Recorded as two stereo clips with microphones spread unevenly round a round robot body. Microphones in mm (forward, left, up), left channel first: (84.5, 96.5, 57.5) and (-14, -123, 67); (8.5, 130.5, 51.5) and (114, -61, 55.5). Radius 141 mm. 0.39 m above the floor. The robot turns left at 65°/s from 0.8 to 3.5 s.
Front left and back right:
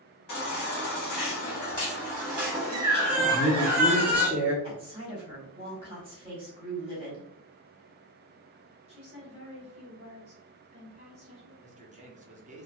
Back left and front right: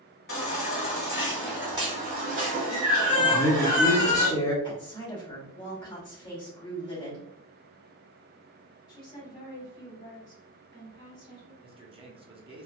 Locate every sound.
0.3 s a baby crying: 75° left, 1.7 m; by 4.3 s 100° right, 1.7 m
3.3 s a man speaking: straight behind, 0.8 m; by 4.5 s 165° left, 0.8 m
4.6 s a woman speaking: straight behind, 1.7 m
8.9 s a woman speaking: 175° right, 1.7 m
11.6 s a man speaking: 95° right, 0.8 m